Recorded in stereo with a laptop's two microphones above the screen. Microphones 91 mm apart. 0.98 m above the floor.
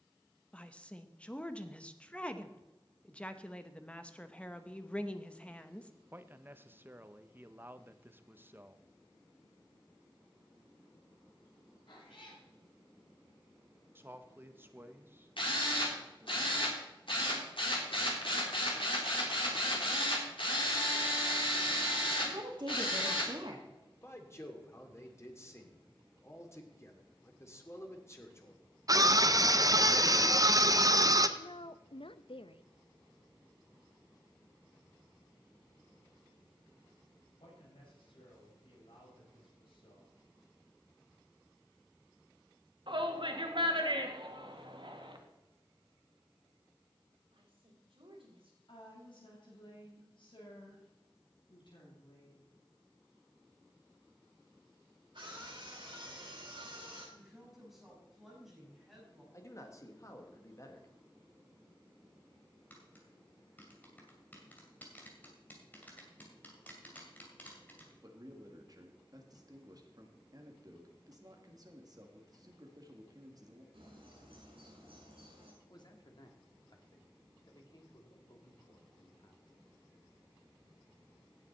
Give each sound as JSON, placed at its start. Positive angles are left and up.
{"t": 0.5, "sound": "a woman speaking", "side_deg": 15, "distance_m": 0.7}
{"t": 6.1, "sound": "a man speaking", "side_deg": -25, "distance_m": 0.9}
{"t": 11.9, "sound": "a cat meowing", "side_deg": 60, "distance_m": 6.5}
{"t": 13.9, "sound": "a man speaking", "side_deg": -25, "distance_m": 0.9}
{"t": 15.4, "sound": "a drill", "side_deg": 70, "distance_m": 3.5}
{"t": 22.2, "sound": "a woman speaking", "side_deg": -65, "distance_m": 2.0}
{"t": 24.0, "sound": "a man speaking", "side_deg": 30, "distance_m": 2.5}
{"t": 28.9, "sound": "a scream", "side_deg": -40, "distance_m": 0.8}
{"t": 31.4, "sound": "a woman speaking", "side_deg": 75, "distance_m": 0.7}
{"t": 37.4, "sound": "a man speaking", "side_deg": 70, "distance_m": 5.5}
{"t": 42.9, "sound": "a shout", "side_deg": -65, "distance_m": 2.0}
{"t": 47.3, "sound": "a woman speaking", "side_deg": -85, "distance_m": 3.0}
{"t": 48.7, "sound": "a woman speaking", "side_deg": 65, "distance_m": 2.5}
{"t": 55.1, "sound": "a scream", "side_deg": -65, "distance_m": 5.5}
{"t": 57.1, "sound": "a woman speaking", "side_deg": 0, "distance_m": 5.0}
{"t": 59.3, "sound": "a man speaking", "side_deg": 35, "distance_m": 1.5}
{"t": 62.7, "sound": "tapping", "side_deg": 20, "distance_m": 2.0}
{"t": 68.0, "sound": "a man speaking", "side_deg": -45, "distance_m": 1.7}
{"t": 73.7, "sound": "a bird", "side_deg": -75, "distance_m": 5.5}
{"t": 75.6, "sound": "a man speaking", "side_deg": 50, "distance_m": 2.5}